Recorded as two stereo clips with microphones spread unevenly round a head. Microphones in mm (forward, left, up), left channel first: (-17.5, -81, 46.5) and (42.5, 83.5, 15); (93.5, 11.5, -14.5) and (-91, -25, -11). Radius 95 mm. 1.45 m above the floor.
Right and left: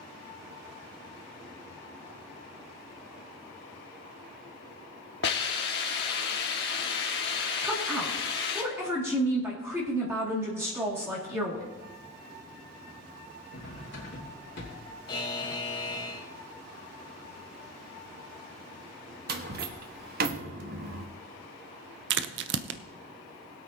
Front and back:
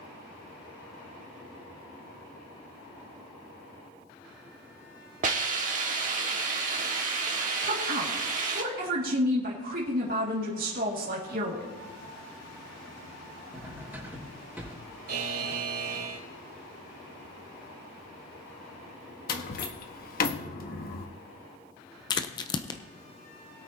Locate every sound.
5.2 s a hiss: 130° right, 1.6 m
7.6 s a woman speaking: 145° left, 2 m
13.5 s cutlery clinking: 90° right, 3 m
15.1 s a buzzer: 160° right, 1.8 m
19.3 s a door slam: 40° left, 1.1 m
22.1 s a crack: 80° left, 0.6 m